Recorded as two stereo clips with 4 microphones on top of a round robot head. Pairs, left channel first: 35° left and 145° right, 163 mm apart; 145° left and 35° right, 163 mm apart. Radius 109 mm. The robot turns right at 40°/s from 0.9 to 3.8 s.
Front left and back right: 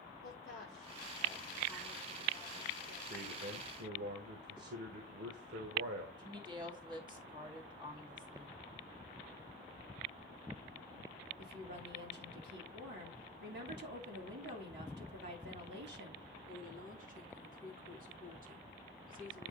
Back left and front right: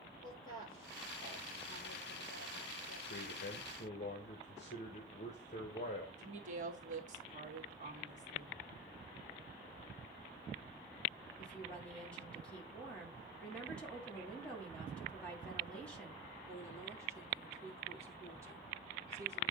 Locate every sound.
0.2 s a woman speaking: 85° left, 6.5 m; by 3.0 s 165° left, 6.5 m
3.1 s a man speaking: 165° left, 1.3 m; by 6.1 s 165° right, 1.3 m
6.2 s a woman speaking: 80° right, 2.0 m
11.4 s a woman speaking: 130° right, 3 m
16.5 s a woman speaking: 110° right, 2.5 m